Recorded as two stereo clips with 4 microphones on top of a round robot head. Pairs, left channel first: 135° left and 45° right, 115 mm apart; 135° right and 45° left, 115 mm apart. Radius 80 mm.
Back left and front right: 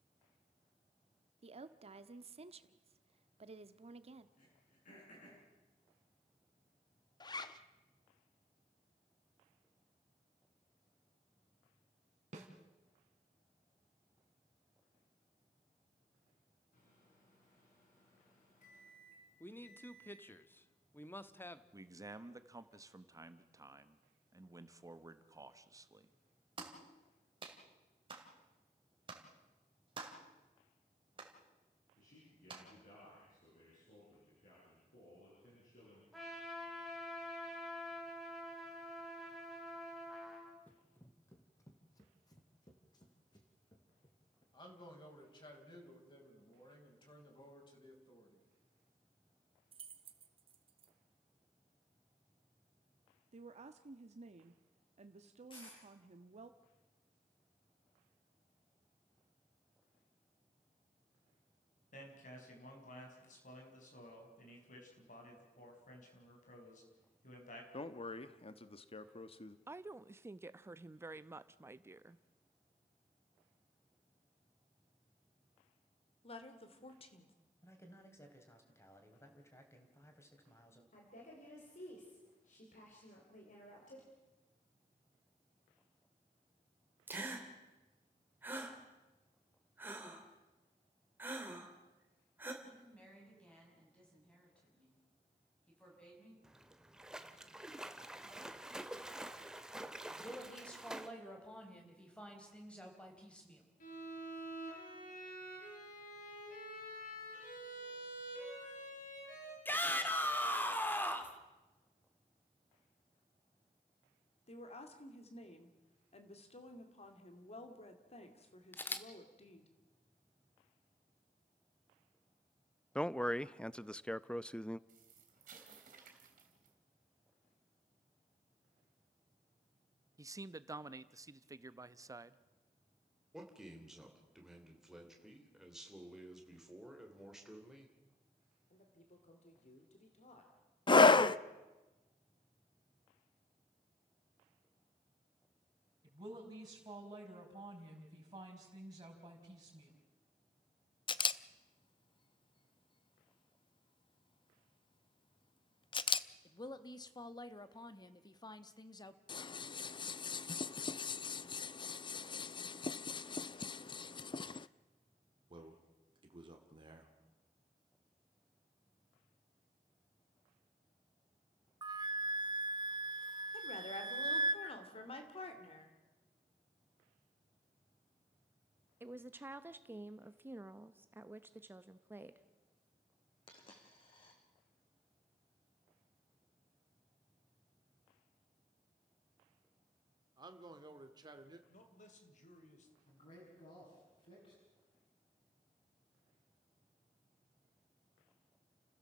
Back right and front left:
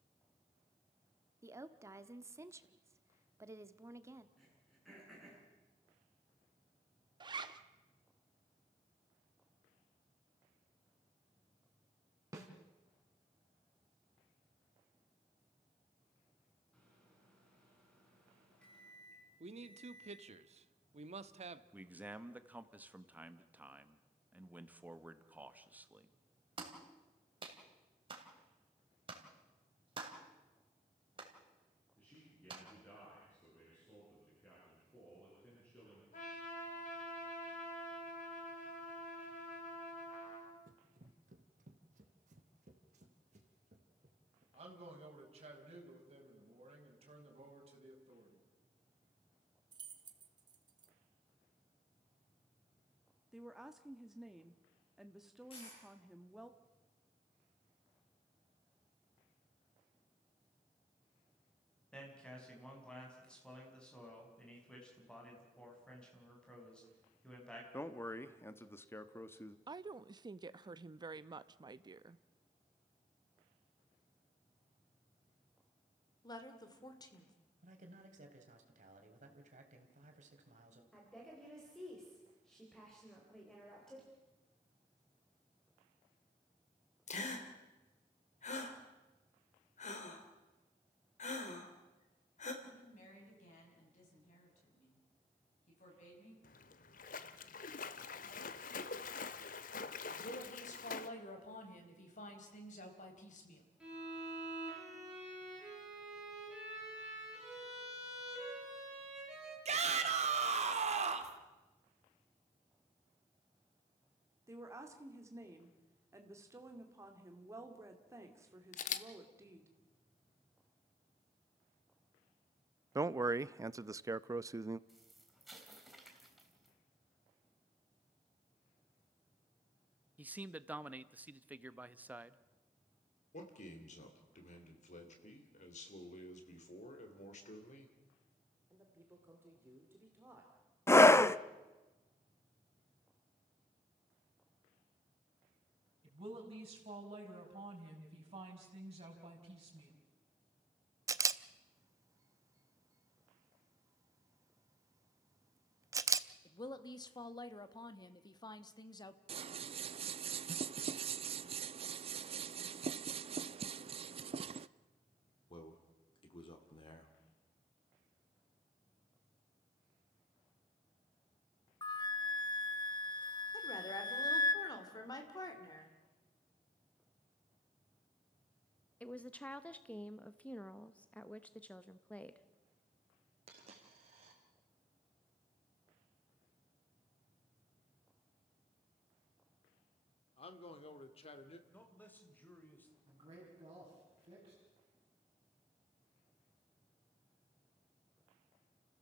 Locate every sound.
1.4 s a woman speaking: 20° right, 1.2 m
4.4 s throat clearing: 135° left, 9 m
7.2 s a zipper: 90° left, 1.1 m
12.3 s a snare drum: 20° right, 2.5 m
16.7 s a microwave: 145° left, 6.5 m
19.4 s a man speaking: 60° left, 1.1 m
21.7 s a man speaking: 20° right, 1.3 m
26.6 s a clap: straight ahead, 3 m
32.0 s a man speaking: 150° left, 8.5 m
36.1 s a trumpet: 135° right, 5 m
40.7 s running footsteps: 55° left, 1.4 m; by 44.4 s 80° left, 4 m
44.5 s a man speaking: 85° left, 4.5 m
49.7 s keys jangling: 5° right, 1.4 m
53.3 s a woman speaking: 40° right, 0.9 m
55.5 s a dropped coin: 175° right, 9 m
61.9 s a man speaking: 145° left, 5.5 m
67.7 s a man speaking: 160° left, 1.0 m
69.7 s a woman speaking: 10° left, 0.6 m
76.2 s a woman speaking: 170° left, 2.5 m
77.6 s a man speaking: 65° left, 3.5 m
80.9 s a woman speaking: 140° left, 3.5 m
87.1 s a gasp: 120° right, 2.5 m
92.6 s a woman speaking: 145° right, 6.5 m
96.4 s a splash: 130° right, 0.9 m
100.1 s a woman speaking: 145° right, 4 m
103.8 s a violin: 130° left, 6 m
109.7 s a shout: 60° left, 2.5 m
114.5 s a woman speaking: 110° left, 2.5 m
118.7 s a camera shutter: 150° right, 0.9 m
123.0 s a man speaking: 60° left, 0.6 m
124.9 s an explosion: 45° right, 3.5 m
130.2 s a man speaking: 20° right, 0.8 m
133.3 s a man speaking: 130° right, 3.5 m
138.7 s a man speaking: 115° left, 2.5 m
140.9 s a scream: 165° left, 0.8 m
146.0 s a woman speaking: 10° left, 5 m
151.1 s a camera shutter: 100° left, 0.7 m
156.4 s a woman speaking: straight behind, 1.3 m
159.3 s scissors: 85° left, 0.5 m
165.5 s a man speaking: 90° right, 2 m
171.8 s a flute: 90° right, 1.4 m
173.5 s a woman speaking: 170° left, 2.5 m
179.0 s a woman speaking: 75° right, 0.9 m
183.5 s a dropped coin: 85° left, 3.5 m
190.4 s a man speaking: 100° right, 1.8 m
191.7 s a man speaking: 150° left, 3 m
193.1 s a man speaking: 105° left, 6 m